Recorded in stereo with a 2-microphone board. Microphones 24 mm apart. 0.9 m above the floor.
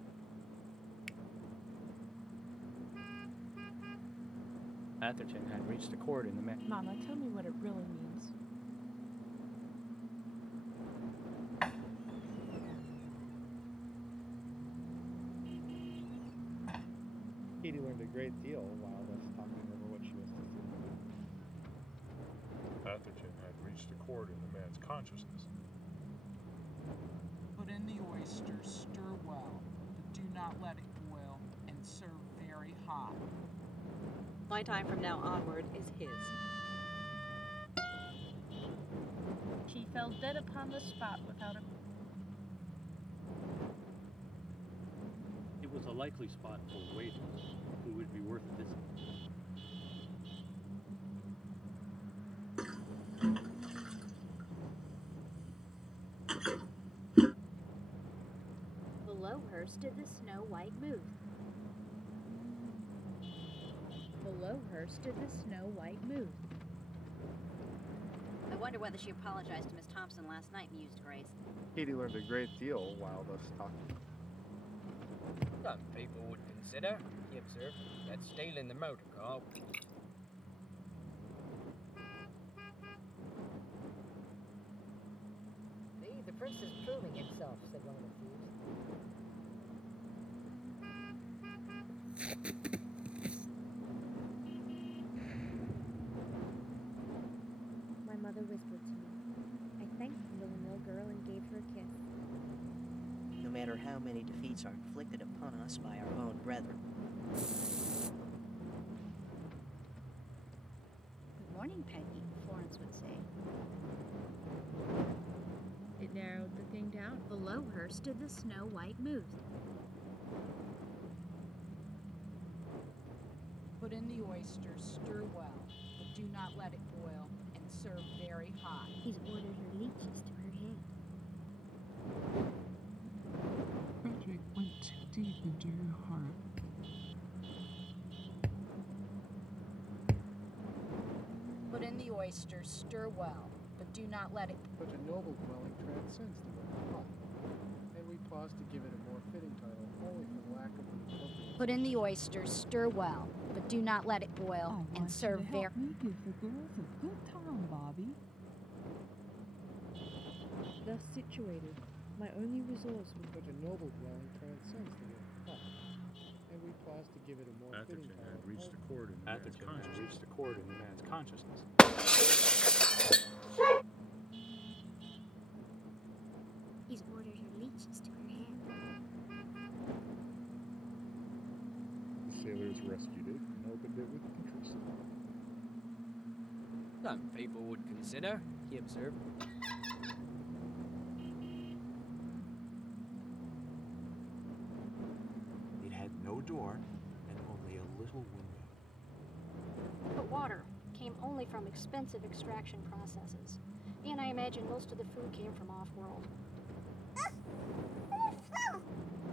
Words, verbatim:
Atherton had reached a chord in the man. Mama, tell me what it really means. Katie learned a great deal while us talking over what she was to do. Atherton had reached a chord in the man's consciousness. Put in the oysters, stir well, but do not let it boil, and serve very hot. My time from now onward is his. She fell dead upon the spot without a... It was a likely spot for waiting, who would be worth a visit. Below her stood the snow-white moose. Below her stood the snow-white moose. I wonder whether she apologized to Miss Thompson last night, mused Grace. Katie learned a great deal while thus talking. Some people would consider, he observed, that stealing the motor car... See, the prince is proving himself, said one of the thieves. My mother whispered to me. I thanked the little mill girl and gave her a kiss. No matter how many defeats are inflicted upon us by our own brethren. Good morning, Peggy, Florence would say. It narrowed the thing down. Below her stood the snow-white moose. Put in the oysters, stir well, but do not let it boil, and serve very hot. He's ordered her leeches to her head. Frederick went too deep into her heart. Put in the oysters, stir well, but do not let it... Such a noble dwelling transcends the word pot, and we pause to give it a more fitting title, only for lack of an appropriate... Put in the oysters, stir well, but do not let it boil, and serve very... Help me give the girls a good time, Bobby. Thus situated, my only resource was... Such a noble dwelling transcends the word pot, and we pause to give it a more Atherton fitting title. Had reached a chord in the man's consciousness. reached a chord in the man's consciousness. He's ordered her leeches to her head. The sailors rescued it and opened it with interest. Some people would consider, he observed. It had no door and only a little window. But water came only from expensive extraction processes, and I imagine most of the food came from off-world.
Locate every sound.
1.1 s a finger snap: 15° left (ahead or behind)
5.0 s a man speaking: 55° right (ahead or behind)
6.7 s a woman speaking: 55° right (ahead or behind)
11.6 s a door slam: 35° left (ahead or behind)
17.6 s a man speaking: 85° right
22.9 s a man speaking: 55° left (ahead or behind)
27.6 s a woman speaking: 5° right (ahead or behind)
34.5 s a woman speaking: 55° left (ahead or behind)
36.0 s a trumpet: 15° left (ahead or behind)
37.8 s a guitar: 55° left (ahead or behind)
39.7 s a woman speaking: 65° right (ahead or behind)
45.6 s a man speaking: 70° right (ahead or behind)
52.6 s a toilet flushing: 25° right (ahead or behind)
59.1 s a woman speaking: 75° right (ahead or behind)
64.2 s a woman speaking: 50° right (ahead or behind)
68.5 s a woman speaking: 35° left (ahead or behind)
71.8 s a man speaking: 60° left (ahead or behind)
73.9 s a thud: 60° right (ahead or behind)
75.6 s a man speaking: 80° left
79.5 s a splash: 90° left
86.0 s a man speaking: 80° left
91.9 s tape being pulled: 50° right (ahead or behind)
95.2 s a whoosh: 30° left (ahead or behind)
98.0 s a woman speaking: 75° left (ahead or behind)
103.4 s a man speaking: 20° right (ahead or behind)
107.3 s a hiss: 30° right (ahead or behind)
111.4 s a woman speaking: 70° left (ahead or behind)
116.0 s a woman speaking: 15° right (ahead or behind)
117.3 s a woman speaking: 20° left (ahead or behind)
123.8 s a woman speaking: 25° left (ahead or behind)
129.1 s a woman speaking: 80° left
134.0 s a woman speaking: 55° right (ahead or behind)
136.6 s a thud: 70° right (ahead or behind)
141.7 s a woman speaking: 20° right (ahead or behind)
144.8 s a man speaking: 60° left (ahead or behind)
151.6 s a woman speaking: 35° left (ahead or behind)
154.7 s a woman speaking: 60° right (ahead or behind)
160.8 s a woman speaking: 60° right (ahead or behind)
163.3 s a man speaking: 55° right (ahead or behind)
167.7 s a man speaking: 20° left (ahead or behind)
169.3 s a man speaking: 75° left (ahead or behind)
171.8 s breaking glass: 40° left (ahead or behind)
176.9 s a woman speaking: centre (ahead or behind)
182.2 s a man speaking: 80° right
187.0 s a man speaking: 5° left (ahead or behind)
189.4 s laughter: 55° left (ahead or behind)
195.8 s a man speaking: 75° left (ahead or behind)
200.2 s a woman speaking: 50° left (ahead or behind)
207.2 s a child speaking: 5° left (ahead or behind)